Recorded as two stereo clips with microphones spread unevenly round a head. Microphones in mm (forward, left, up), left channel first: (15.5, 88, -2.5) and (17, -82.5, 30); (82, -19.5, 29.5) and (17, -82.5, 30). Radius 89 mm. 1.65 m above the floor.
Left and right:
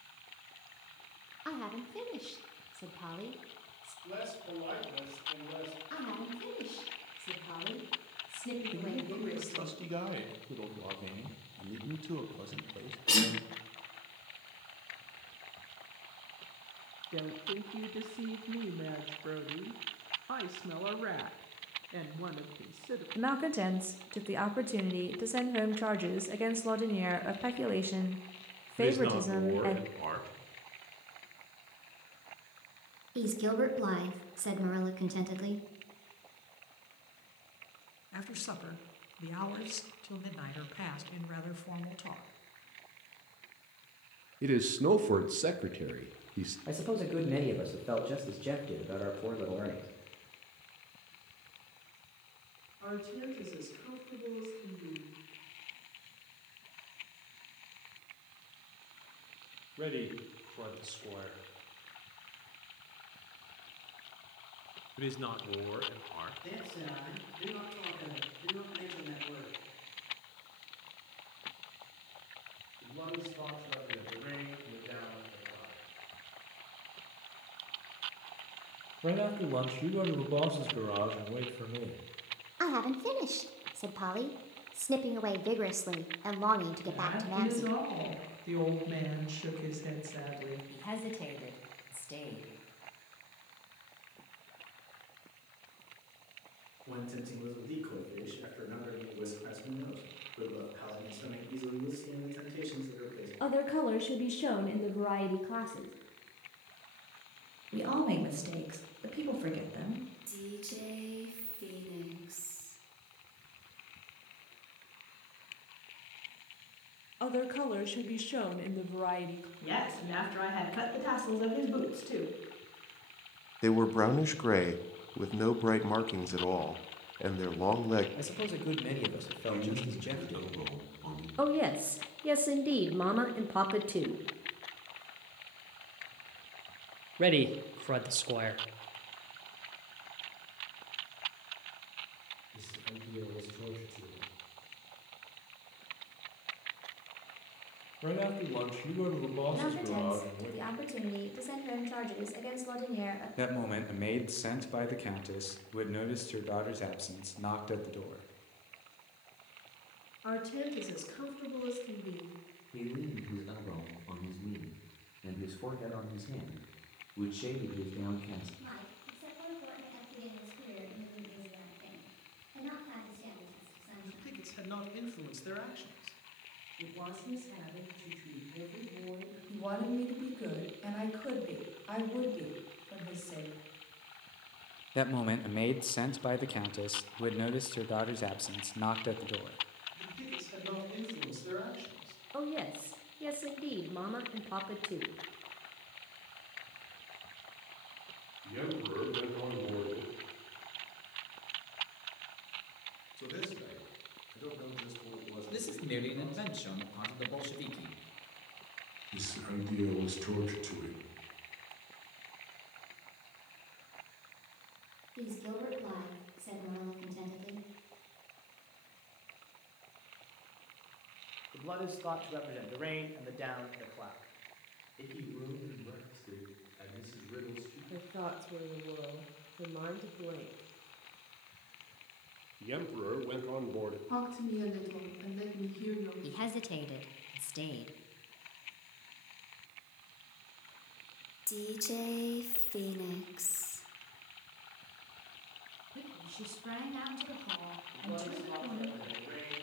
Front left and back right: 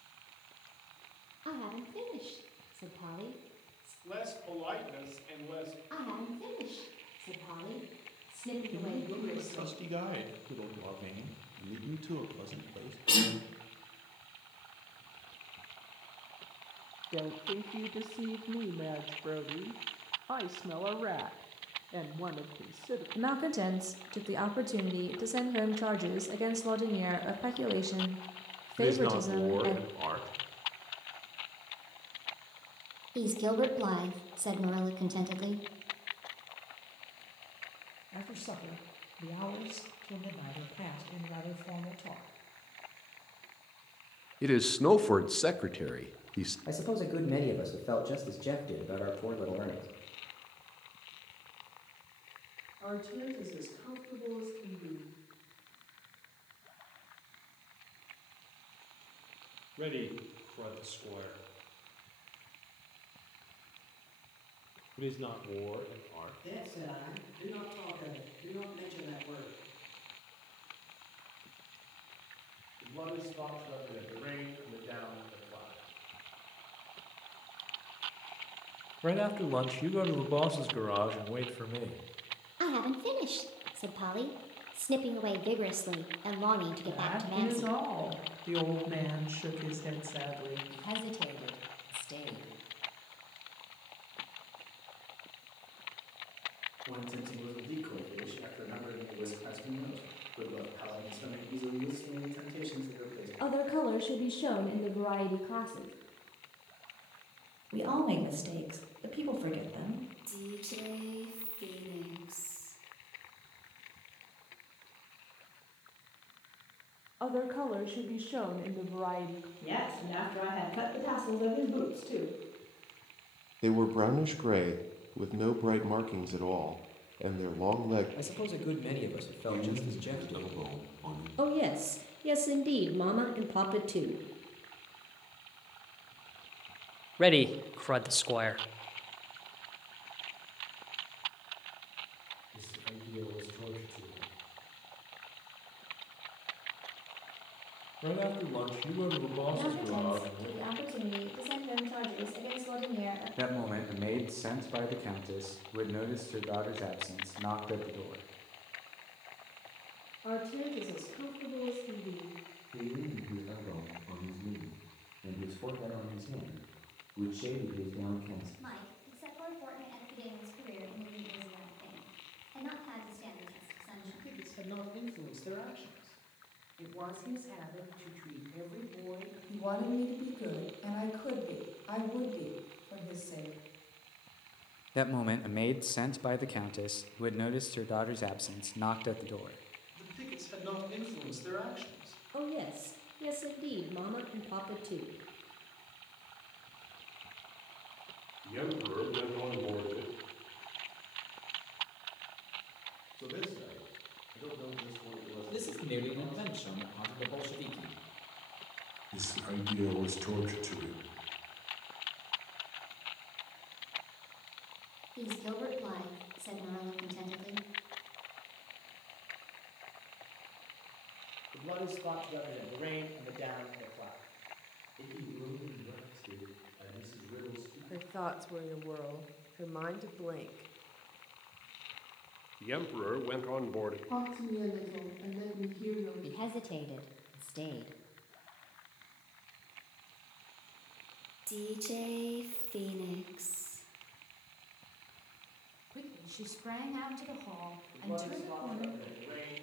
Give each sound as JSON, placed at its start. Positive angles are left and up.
{"t": 1.4, "sound": "a woman speaking", "azimuth_deg": -170, "distance_m": 0.7}
{"t": 4.0, "sound": "a man speaking", "azimuth_deg": -55, "distance_m": 4.0}
{"t": 5.9, "sound": "a woman speaking", "azimuth_deg": 135, "distance_m": 3.0}
{"t": 8.7, "sound": "a man speaking", "azimuth_deg": -145, "distance_m": 1.0}
{"t": 13.1, "sound": "a guitar", "azimuth_deg": 20, "distance_m": 3.0}
{"t": 17.1, "sound": "a woman speaking", "azimuth_deg": -90, "distance_m": 0.5}
{"t": 23.1, "sound": "a woman speaking", "azimuth_deg": -140, "distance_m": 0.6}
{"t": 28.8, "sound": "a man speaking", "azimuth_deg": -90, "distance_m": 1.0}
{"t": 33.1, "sound": "a woman speaking", "azimuth_deg": -100, "distance_m": 1.2}
{"t": 38.1, "sound": "a man speaking", "azimuth_deg": 95, "distance_m": 1.0}
{"t": 44.4, "sound": "a man speaking", "azimuth_deg": -40, "distance_m": 0.5}
{"t": 46.7, "sound": "a man speaking", "azimuth_deg": -5, "distance_m": 1.2}
{"t": 52.8, "sound": "a woman speaking", "azimuth_deg": -115, "distance_m": 5.0}
{"t": 59.8, "sound": "a man speaking", "azimuth_deg": -150, "distance_m": 1.5}
{"t": 65.0, "sound": "a man speaking", "azimuth_deg": 100, "distance_m": 0.7}
{"t": 66.4, "sound": "a man speaking", "azimuth_deg": 50, "distance_m": 5.0}
{"t": 72.8, "sound": "a man speaking", "azimuth_deg": -85, "distance_m": 4.5}
{"t": 79.0, "sound": "a man speaking", "azimuth_deg": -45, "distance_m": 0.9}
{"t": 82.6, "sound": "a woman speaking", "azimuth_deg": -155, "distance_m": 0.7}
{"t": 86.8, "sound": "a woman speaking", "azimuth_deg": -70, "distance_m": 2.0}
{"t": 90.7, "sound": "a woman speaking", "azimuth_deg": 10, "distance_m": 1.7}
{"t": 96.9, "sound": "a man speaking", "azimuth_deg": -110, "distance_m": 5.0}
{"t": 103.4, "sound": "a woman speaking", "azimuth_deg": 40, "distance_m": 0.9}
{"t": 107.7, "sound": "a woman speaking", "azimuth_deg": -130, "distance_m": 1.8}
{"t": 110.3, "sound": "a woman speaking", "azimuth_deg": -115, "distance_m": 3.5}
{"t": 117.2, "sound": "a woman speaking", "azimuth_deg": 145, "distance_m": 0.9}
{"t": 119.6, "sound": "a woman speaking", "azimuth_deg": 85, "distance_m": 2.5}
{"t": 123.6, "sound": "a man speaking", "azimuth_deg": 170, "distance_m": 0.6}
{"t": 128.2, "sound": "a man speaking", "azimuth_deg": 40, "distance_m": 1.2}
{"t": 129.5, "sound": "a man speaking", "azimuth_deg": -100, "distance_m": 1.9}
{"t": 131.4, "sound": "a woman speaking", "azimuth_deg": -170, "distance_m": 0.8}
{"t": 137.2, "sound": "a man speaking", "azimuth_deg": -45, "distance_m": 0.6}
{"t": 142.5, "sound": "a man speaking", "azimuth_deg": -65, "distance_m": 5.0}
{"t": 148.0, "sound": "a man speaking", "azimuth_deg": 30, "distance_m": 1.3}
{"t": 149.5, "sound": "a woman speaking", "azimuth_deg": 165, "distance_m": 1.5}
{"t": 153.4, "sound": "a man speaking", "azimuth_deg": 150, "distance_m": 1.0}
{"t": 160.2, "sound": "a woman speaking", "azimuth_deg": 100, "distance_m": 1.5}
{"t": 162.7, "sound": "a man speaking", "azimuth_deg": 155, "distance_m": 1.3}
{"t": 168.6, "sound": "a woman speaking", "azimuth_deg": -45, "distance_m": 4.5}
{"t": 174.0, "sound": "a man speaking", "azimuth_deg": 100, "distance_m": 1.5}
{"t": 176.8, "sound": "a woman speaking", "azimuth_deg": -60, "distance_m": 3.5}
{"t": 179.5, "sound": "a woman speaking", "azimuth_deg": 0, "distance_m": 3.0}
{"t": 184.9, "sound": "a man speaking", "azimuth_deg": 25, "distance_m": 0.5}
{"t": 189.9, "sound": "a man speaking", "azimuth_deg": -50, "distance_m": 4.5}
{"t": 192.3, "sound": "a woman speaking", "azimuth_deg": -160, "distance_m": 0.9}
{"t": 198.4, "sound": "a man speaking", "azimuth_deg": -85, "distance_m": 4.0}
{"t": 203.2, "sound": "a man speaking", "azimuth_deg": 125, "distance_m": 2.5}
{"t": 205.5, "sound": "a man speaking", "azimuth_deg": 65, "distance_m": 1.5}
{"t": 209.1, "sound": "a man speaking", "azimuth_deg": -80, "distance_m": 1.8}
{"t": 215.2, "sound": "a woman speaking", "azimuth_deg": -40, "distance_m": 3.5}
{"t": 221.5, "sound": "a man speaking", "azimuth_deg": -170, "distance_m": 1.4}
{"t": 225.0, "sound": "a man speaking", "azimuth_deg": 175, "distance_m": 2.5}
{"t": 227.9, "sound": "a woman speaking", "azimuth_deg": -45, "distance_m": 1.2}
{"t": 232.6, "sound": "a man speaking", "azimuth_deg": -30, "distance_m": 1.0}
{"t": 234.1, "sound": "a woman speaking", "azimuth_deg": 115, "distance_m": 3.0}
{"t": 236.2, "sound": "a woman speaking", "azimuth_deg": 95, "distance_m": 0.6}
{"t": 241.5, "sound": "a woman speaking", "azimuth_deg": 170, "distance_m": 0.9}
{"t": 245.9, "sound": "a woman speaking", "azimuth_deg": -85, "distance_m": 2.0}
{"t": 247.9, "sound": "a man speaking", "azimuth_deg": -125, "distance_m": 2.0}